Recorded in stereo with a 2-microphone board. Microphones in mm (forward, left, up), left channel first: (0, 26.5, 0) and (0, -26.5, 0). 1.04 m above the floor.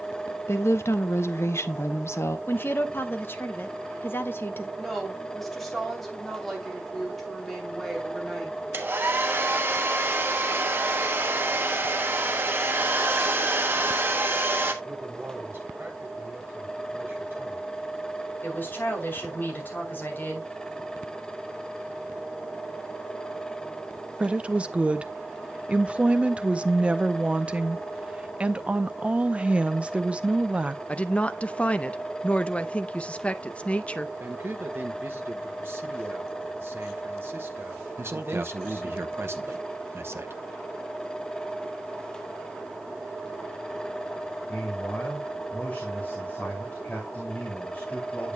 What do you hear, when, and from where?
0.5 s a woman speaking: 60° left (ahead or behind), 0.8 m
2.5 s a woman speaking: 45° left (ahead or behind), 0.9 m
4.8 s a woman speaking: 5° left (ahead or behind), 3 m
8.7 s a hair dryer: 45° right (ahead or behind), 1.1 m
14.8 s a man speaking: 45° right (ahead or behind), 3 m
18.4 s a woman speaking: 40° left (ahead or behind), 3 m
24.2 s a woman speaking: 20° right (ahead or behind), 0.5 m
30.9 s a woman speaking: 25° left (ahead or behind), 0.6 m
34.2 s a man speaking: 40° right (ahead or behind), 1.0 m
38.0 s a man speaking: 50° right (ahead or behind), 0.8 m
44.5 s a man speaking: 30° left (ahead or behind), 2.5 m